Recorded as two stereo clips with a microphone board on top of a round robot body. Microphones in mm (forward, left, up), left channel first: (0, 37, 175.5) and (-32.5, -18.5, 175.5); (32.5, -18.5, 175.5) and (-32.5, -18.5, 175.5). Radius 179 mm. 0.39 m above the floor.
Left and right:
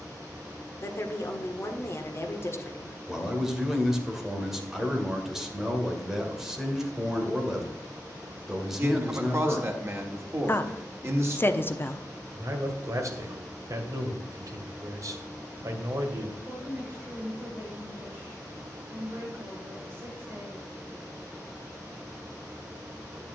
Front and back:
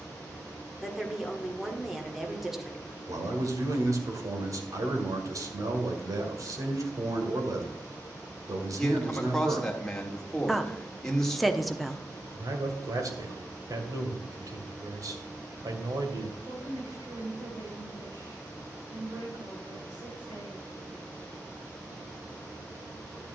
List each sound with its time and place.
0.8 s a woman speaking: 95° left, 2 m
3.1 s a man speaking: 155° left, 2 m
8.8 s a man speaking: 80° right, 1.7 m
10.5 s a woman speaking: 90° left, 1.1 m
12.3 s a man speaking: 155° right, 2 m
16.4 s a woman speaking: 175° right, 6 m